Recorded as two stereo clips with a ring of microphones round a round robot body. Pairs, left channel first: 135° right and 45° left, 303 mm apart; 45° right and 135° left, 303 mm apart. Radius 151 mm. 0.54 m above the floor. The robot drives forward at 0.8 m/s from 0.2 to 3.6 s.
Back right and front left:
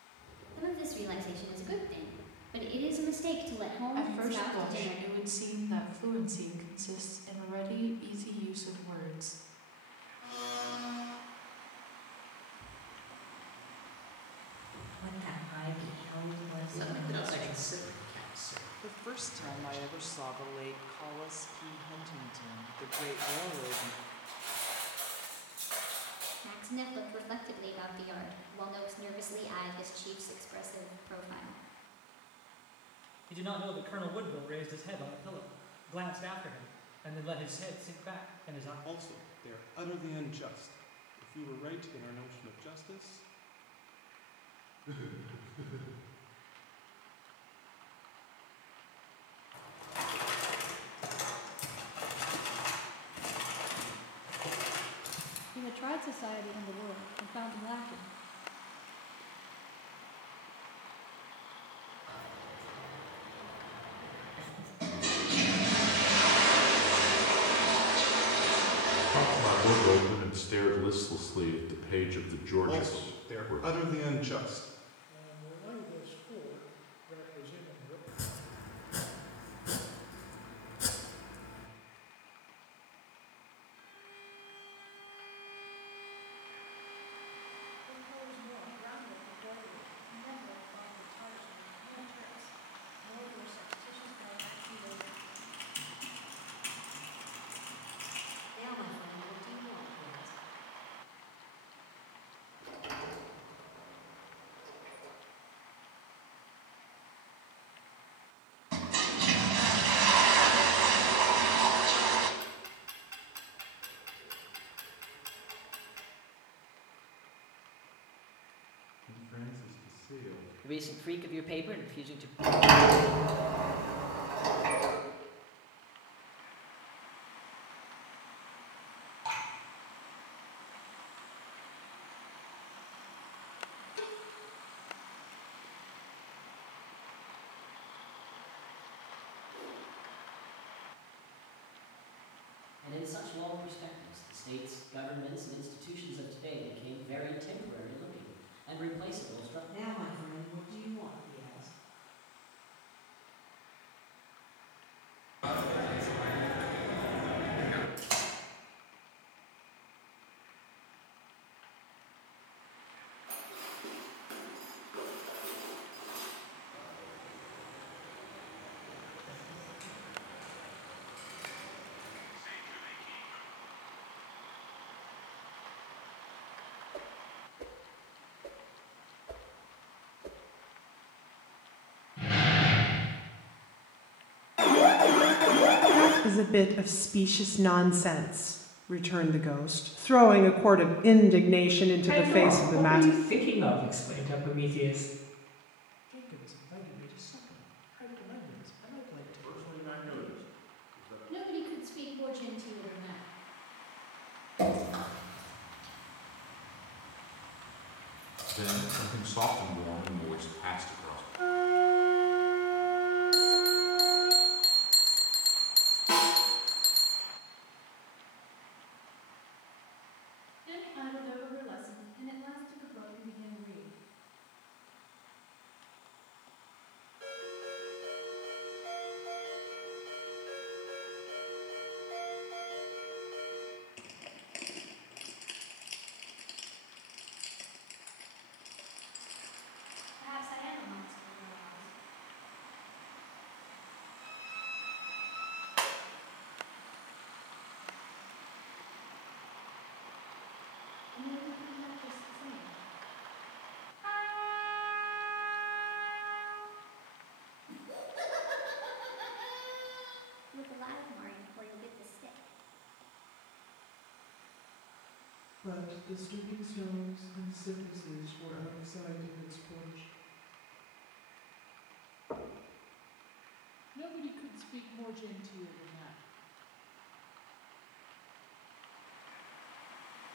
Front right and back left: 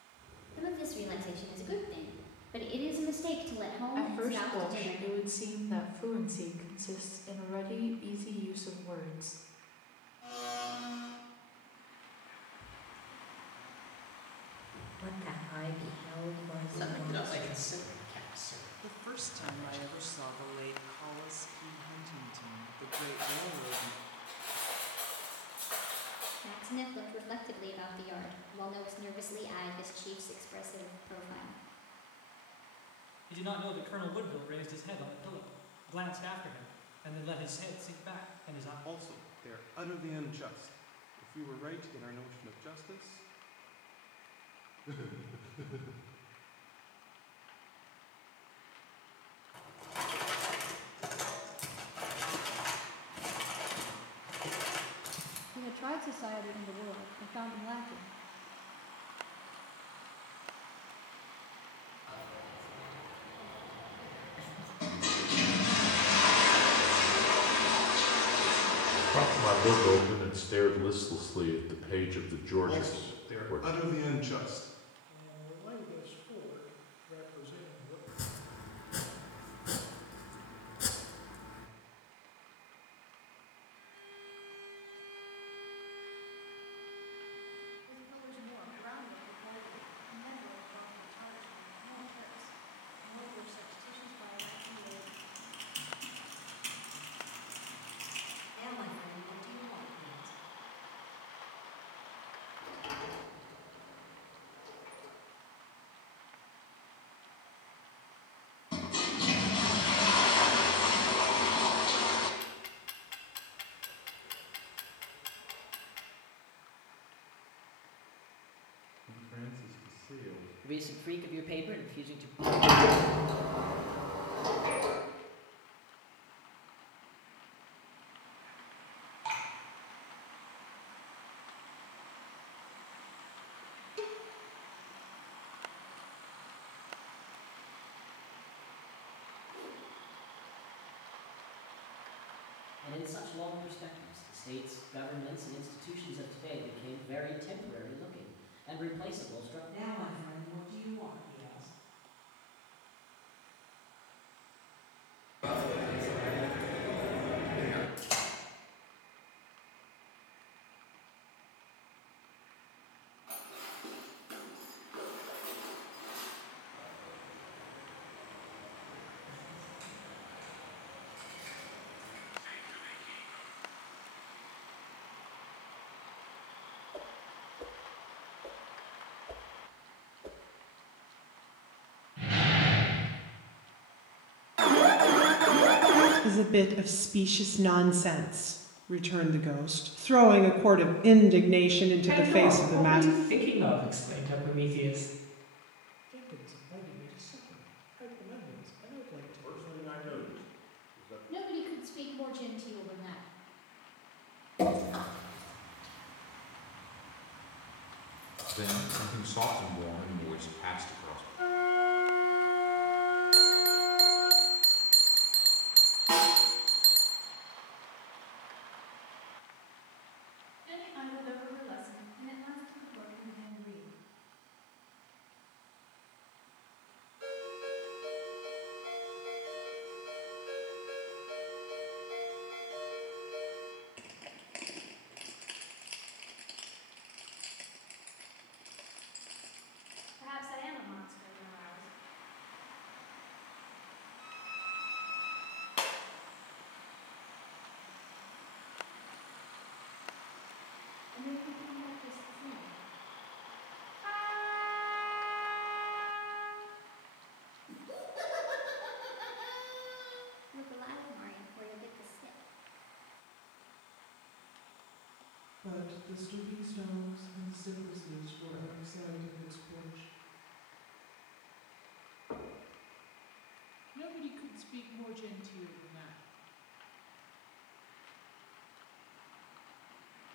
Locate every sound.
0.6 s a woman speaking: 15° left, 2.5 m; by 5.0 s 100° left, 1.1 m
4.0 s a woman speaking: 40° left, 1.4 m
10.2 s a blender: 110° right, 2.5 m
12.6 s writing: 10° right, 1.5 m
15.0 s a woman speaking: 40° left, 2 m
16.7 s a man speaking: 5° right, 3 m
18.8 s a woman speaking: 135° left, 0.8 m
22.9 s cutlery clinking: 50° left, 4 m
26.4 s a woman speaking: 15° left, 1.2 m
33.3 s a man speaking: 40° right, 1.8 m
38.9 s a man speaking: 155° right, 0.8 m
44.9 s laughter: 45° left, 1.4 m
49.5 s a drawer: 135° right, 1.6 m
55.5 s a woman speaking: 170° right, 0.7 m
62.1 s a dropped coin: straight ahead, 1.5 m
64.8 s a toilet flushing: 10° right, 2.5 m
69.0 s a man speaking: 120° right, 1.5 m
72.7 s a man speaking: 55° right, 1.9 m
75.1 s a man speaking: 75° right, 2.5 m
78.1 s chopping: 95° right, 1.2 m
83.7 s a violin: 150° left, 5 m
87.9 s a woman speaking: 100° left, 2 m
94.4 s typing on a keyboard: 150° left, 1.0 m
98.5 s a woman speaking: 65° right, 3 m
102.6 s a sliding door: straight ahead, 1.4 m
108.7 s a toilet flushing: 30° left, 1.0 m
112.4 s ticking: 35° right, 1.1 m
119.1 s a man speaking: 165° right, 2 m
120.6 s a man speaking: 135° left, 0.9 m
122.4 s a sliding door: 60° left, 1.4 m
129.2 s dripping: 120° left, 3 m
134.0 s a cowbell: 155° right, 1.5 m
139.5 s a whoosh: 100° left, 4 m
142.8 s a man speaking: 40° left, 3.5 m
149.7 s a woman speaking: 130° left, 4.5 m
155.4 s a dropped coin: 110° right, 1.4 m
158.0 s a splash: 25° left, 2.5 m
163.3 s dishes clattering: 95° left, 4.5 m
166.7 s a dropped coin: 135° left, 5 m
172.3 s whispering: 90° right, 0.8 m
176.9 s a whoosh: 75° left, 0.7 m
182.2 s a door slam: 150° left, 4 m
184.6 s an alarm: 165° left, 0.6 m
185.9 s a woman speaking: 155° left, 0.6 m
192.1 s a woman speaking: 145° left, 4 m
196.1 s a woman speaking: 160° right, 1.9 m
199.3 s a man speaking: 20° left, 2 m
201.3 s a woman speaking: 10° left, 2 m
204.6 s dripping: 40° left, 5 m
208.5 s a man speaking: 95° right, 1.4 m
211.4 s a flute: 5° left, 1.2 m
213.3 s a bell: 150° left, 0.9 m
216.1 s a snare drum: 165° left, 3 m
220.7 s a woman speaking: 115° left, 4 m
227.2 s a ringtone: 95° left, 5 m
234.0 s crushing: 150° right, 0.9 m
240.2 s a woman speaking: 45° left, 5 m
244.2 s a violin: 95° left, 3 m
245.8 s breaking glass: 25° left, 1.0 m
251.1 s a woman speaking: 85° left, 1.9 m
254.0 s a trumpet: 50° left, 4 m
257.7 s laughter: 60° left, 4.5 m
260.5 s a woman speaking: 90° left, 1.3 m
265.6 s a woman speaking: 145° left, 4 m
272.3 s knocking: 50° right, 1.9 m
273.9 s a woman speaking: 65° right, 1.3 m